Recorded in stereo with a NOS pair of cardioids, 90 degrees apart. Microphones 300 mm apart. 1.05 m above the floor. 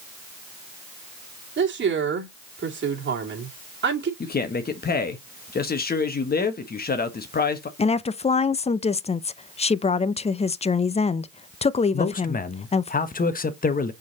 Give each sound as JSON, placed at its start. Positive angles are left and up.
{"t": 1.6, "sound": "a woman speaking", "azimuth_deg": -40, "distance_m": 2.5}
{"t": 4.2, "sound": "a man speaking", "azimuth_deg": 30, "distance_m": 1.2}
{"t": 7.8, "sound": "a woman speaking", "azimuth_deg": 20, "distance_m": 0.6}
{"t": 11.9, "sound": "a man speaking", "azimuth_deg": 30, "distance_m": 1.1}